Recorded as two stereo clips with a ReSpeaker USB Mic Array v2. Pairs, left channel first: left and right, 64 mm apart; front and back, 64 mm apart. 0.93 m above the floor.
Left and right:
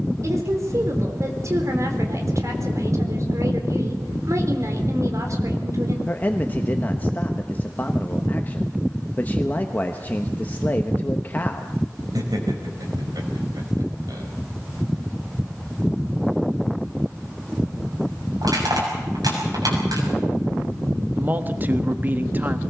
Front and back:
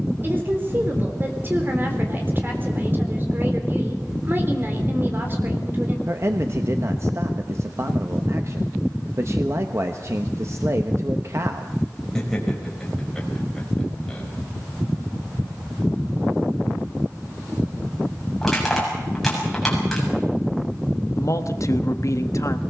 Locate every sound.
0.2 s a woman speaking: 125° right, 3.5 m
6.1 s a man speaking: 150° left, 1.1 m
12.2 s laughter: 85° right, 5 m
18.4 s crushing: 90° right, 7 m
21.2 s a man speaking: 30° right, 1.3 m